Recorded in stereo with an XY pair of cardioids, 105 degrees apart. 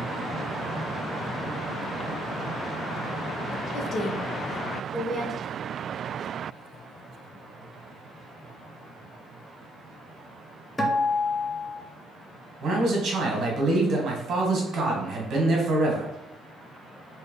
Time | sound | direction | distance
3.7 | a woman speaking | 60° left | 0.6 m
10.8 | a guitar | 20° left | 0.6 m
12.6 | a man speaking | 55° right | 1.3 m